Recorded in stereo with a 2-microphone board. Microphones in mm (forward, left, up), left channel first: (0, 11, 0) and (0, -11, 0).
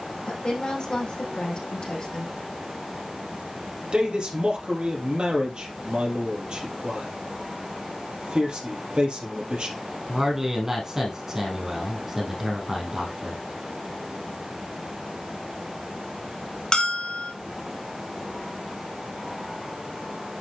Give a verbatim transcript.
Cut thin round slices of bread and toast them. "Day this mockery of marriage, my lord," she cried, fiercely facing the bishop. "Hardly in that sense, Samuel," said the terrified doctor.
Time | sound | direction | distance
0.2 | a woman speaking | 50° left (ahead or behind) | 4 m
3.9 | a man speaking | 50° right (ahead or behind) | 3 m
10.1 | a man speaking | 20° right (ahead or behind) | 3.5 m
16.7 | a bell | 45° left (ahead or behind) | 1.4 m